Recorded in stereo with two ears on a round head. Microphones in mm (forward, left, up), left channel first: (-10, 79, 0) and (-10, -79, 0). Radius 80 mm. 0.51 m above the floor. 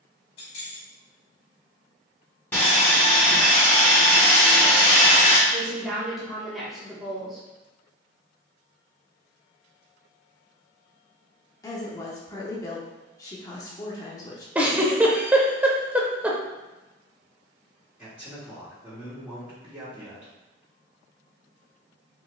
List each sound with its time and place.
0.4 s keys jangling: 35° left (ahead or behind), 1.9 m
2.5 s sawing: 10° left (ahead or behind), 1.8 m
5.5 s a woman speaking: centre (ahead or behind), 0.9 m
11.6 s a woman speaking: 20° left (ahead or behind), 0.7 m
14.6 s a giggle: 10° right (ahead or behind), 0.5 m
18.0 s a man speaking: 10° right (ahead or behind), 1.4 m